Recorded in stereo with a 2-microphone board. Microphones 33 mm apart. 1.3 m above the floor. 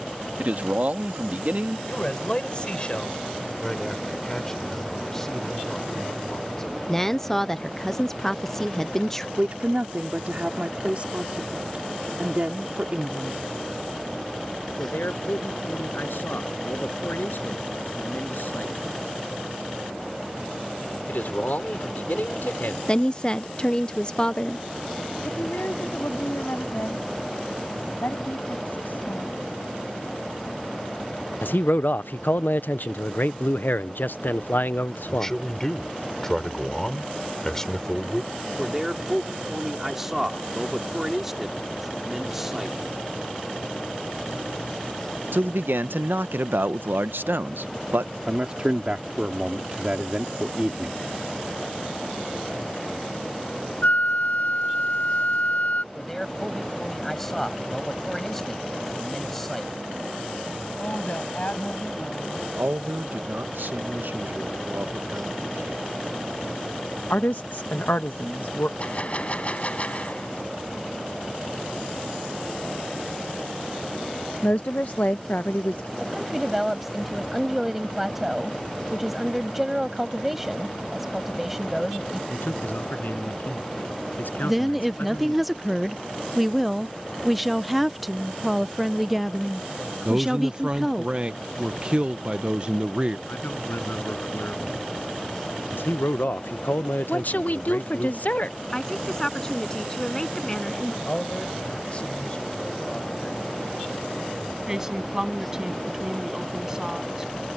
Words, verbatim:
It is wrong from beginning. You're as light as seashell. Right after catching them, see them. Nan saw that her cousin's prophecy had been true. Wait for nothing but to have my place occupied, and then for England. The there Byzantine I saw, all the four instants, and many sights. It is wrong from beginning to end. Then he said, turning to his father, if you really think it will do you any good, let it be taken. As he rode off, he called my attention to a great blue heron just then flying over the swamp. What shall we do? Try to go on? Asked Nicole. For there full before me I saw, though but for an instant, tremendous sight. So he began to knock it about with large stones, but I must turn back for a moment to that eventful evening. For there full before me I saw, though but for an instant, tremendous sight. Oh, that admirable. Oliver did not seem as usual to Robert Brown. Artists and artisans were... Most of her slave property was... The country develops into an undulating plateau, which is under general cultivation, as cultivation goes. Then, if nothing has occurred, we will, we shall have to call a friendly gathering. Those we shall in the be front compelled. rank were killed by those in the rear. I don't remember clearly. As he rode off, he called my attention. What shall we do for group. dessert? I take this opportunity to relate the manner in Oliver facing plumb the teeth between the open sods.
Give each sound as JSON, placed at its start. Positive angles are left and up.
{"t": 0.4, "sound": "a man speaking", "side_deg": -50}
{"t": 1.9, "sound": "a man speaking", "side_deg": 30}
{"t": 3.6, "sound": "a man speaking", "side_deg": 15}
{"t": 6.9, "sound": "a woman speaking", "side_deg": 10}
{"t": 9.4, "sound": "a woman speaking", "side_deg": -40}
{"t": 14.8, "sound": "a man speaking", "side_deg": 70}
{"t": 21.1, "sound": "a man speaking", "side_deg": 60}
{"t": 22.9, "sound": "a woman speaking", "side_deg": 25}
{"t": 25.2, "sound": "a woman speaking", "side_deg": 60}
{"t": 31.4, "sound": "a man speaking", "side_deg": 65}
{"t": 35.1, "sound": "a man speaking", "side_deg": 15}
{"t": 38.6, "sound": "a man speaking", "side_deg": -10}
{"t": 45.3, "sound": "a man speaking", "side_deg": -85}
{"t": 48.3, "sound": "a man speaking", "side_deg": -30}
{"t": 53.8, "sound": "a flute", "side_deg": 65}
{"t": 55.9, "sound": "a man speaking", "side_deg": 10}
{"t": 60.8, "sound": "a woman speaking", "side_deg": 45}
{"t": 62.6, "sound": "a man speaking", "side_deg": -75}
{"t": 67.1, "sound": "a woman speaking", "side_deg": 75}
{"t": 68.8, "sound": "a gunshot", "side_deg": 40}
{"t": 74.4, "sound": "a woman speaking", "side_deg": 55}
{"t": 76.0, "sound": "a woman speaking", "side_deg": -10}
{"t": 82.3, "sound": "a man speaking", "side_deg": 65}
{"t": 84.4, "sound": "a woman speaking", "side_deg": -5}
{"t": 90.0, "sound": "a man speaking", "side_deg": -30}
{"t": 93.3, "sound": "a man speaking", "side_deg": 65}
{"t": 95.7, "sound": "a man speaking", "side_deg": 80}
{"t": 97.1, "sound": "a woman speaking", "side_deg": 50}
{"t": 98.7, "sound": "a woman speaking", "side_deg": 15}
{"t": 101.0, "sound": "a man speaking", "side_deg": 30}
{"t": 104.7, "sound": "a woman speaking", "side_deg": -20}